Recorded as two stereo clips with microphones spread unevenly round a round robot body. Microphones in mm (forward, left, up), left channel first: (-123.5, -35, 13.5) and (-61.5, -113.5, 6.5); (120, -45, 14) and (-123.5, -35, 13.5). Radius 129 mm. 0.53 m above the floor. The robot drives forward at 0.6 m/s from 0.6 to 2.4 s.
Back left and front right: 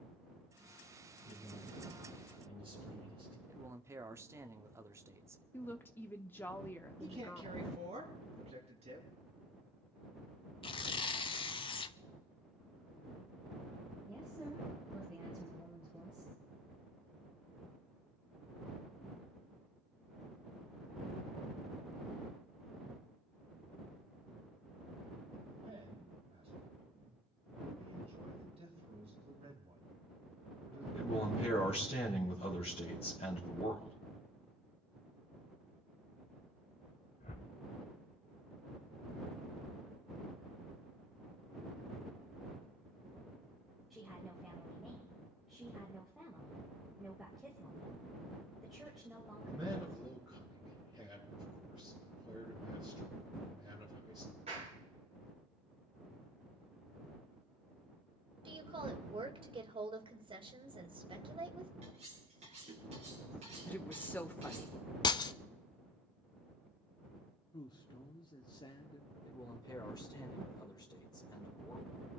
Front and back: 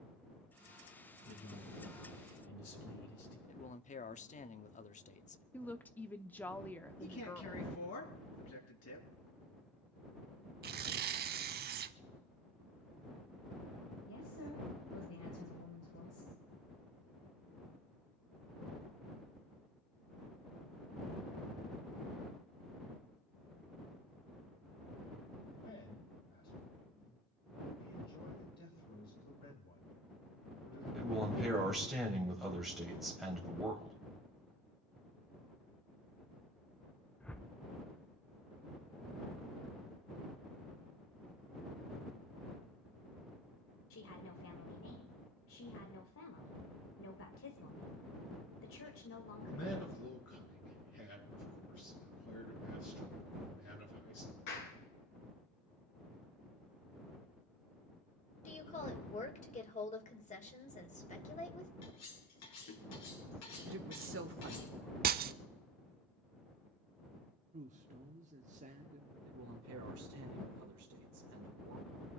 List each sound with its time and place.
1.2 s a man speaking: 10° left, 7 m
3.5 s a man speaking: 30° right, 0.8 m
5.5 s a woman speaking: 75° left, 0.7 m
7.0 s a man speaking: 25° right, 6 m
10.6 s tearing paper: 130° left, 0.5 m
14.1 s a woman speaking: 30° left, 2.5 m
25.6 s a man speaking: 50° right, 3.5 m
30.9 s a man speaking: 90° left, 3.5 m
37.2 s a whoosh: 85° left, 0.5 m
43.9 s a woman speaking: 35° left, 1.9 m
49.5 s a man speaking: 35° left, 9 m
54.5 s a clap: 5° left, 6 m
58.5 s a woman speaking: 60° right, 2.5 m
61.8 s cutlery clinking: 20° right, 5.5 m
63.7 s a woman speaking: 160° right, 2 m
65.0 s breaking glass: 135° left, 0.5 m
67.5 s a man speaking: 135° left, 1.1 m
69.2 s a man speaking: 175° left, 2 m